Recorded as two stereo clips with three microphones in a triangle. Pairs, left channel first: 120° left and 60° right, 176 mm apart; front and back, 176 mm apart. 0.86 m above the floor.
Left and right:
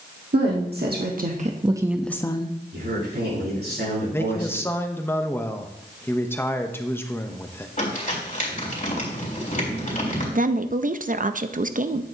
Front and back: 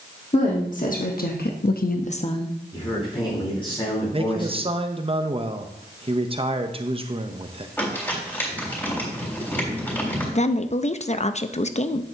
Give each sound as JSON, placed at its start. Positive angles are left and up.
{"t": 0.3, "sound": "a woman speaking", "azimuth_deg": -50, "distance_m": 1.8}
{"t": 2.7, "sound": "a man speaking", "azimuth_deg": -60, "distance_m": 5.0}
{"t": 4.1, "sound": "a man speaking", "azimuth_deg": -175, "distance_m": 0.7}
{"t": 7.8, "sound": "crumpling", "azimuth_deg": 80, "distance_m": 3.5}
{"t": 10.3, "sound": "a woman speaking", "azimuth_deg": -40, "distance_m": 0.5}